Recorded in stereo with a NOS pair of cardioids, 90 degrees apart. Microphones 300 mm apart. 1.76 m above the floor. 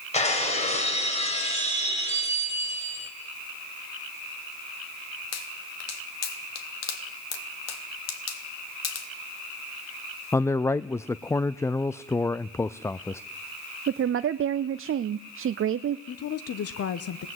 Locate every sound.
0.1 s breaking glass: 20° left, 4.5 m
5.3 s a pop: 60° left, 2.5 m
10.3 s a man speaking: 10° left, 0.6 m
13.9 s a woman speaking: 45° right, 0.6 m
16.1 s a woman speaking: 55° left, 1.2 m